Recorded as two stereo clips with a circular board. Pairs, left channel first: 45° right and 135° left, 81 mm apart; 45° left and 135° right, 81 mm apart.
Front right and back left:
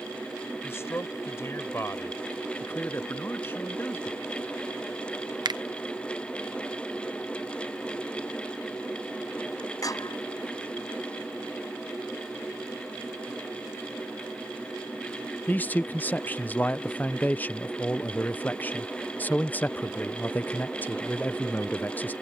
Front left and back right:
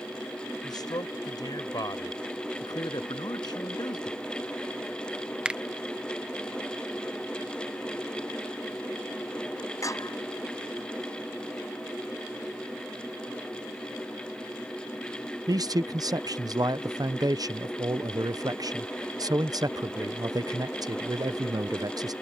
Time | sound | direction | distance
0.6 | a man speaking | 10° left | ?
2.6 | a man speaking | 15° left | ?
5.5 | a finger snap | 150° left | ?
9.8 | a clap | straight ahead | ?
15.5 | a man speaking | 110° right | ?